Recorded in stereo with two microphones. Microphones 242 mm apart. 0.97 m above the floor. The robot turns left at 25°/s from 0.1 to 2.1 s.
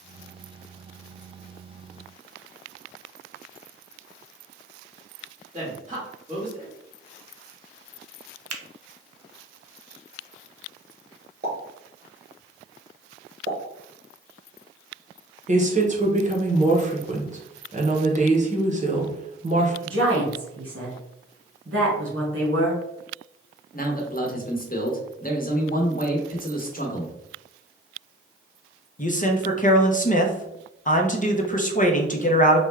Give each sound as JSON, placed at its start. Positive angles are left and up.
{"t": 5.5, "sound": "a man speaking", "side_deg": -30, "distance_m": 1.6}
{"t": 8.5, "sound": "a finger snap", "side_deg": -85, "distance_m": 0.5}
{"t": 11.4, "sound": "a pop", "side_deg": -40, "distance_m": 0.9}
{"t": 15.5, "sound": "a woman speaking", "side_deg": -30, "distance_m": 0.7}
{"t": 19.8, "sound": "a woman speaking", "side_deg": -55, "distance_m": 1.5}
{"t": 23.7, "sound": "a man speaking", "side_deg": 35, "distance_m": 0.8}
{"t": 29.0, "sound": "a man speaking", "side_deg": 35, "distance_m": 0.6}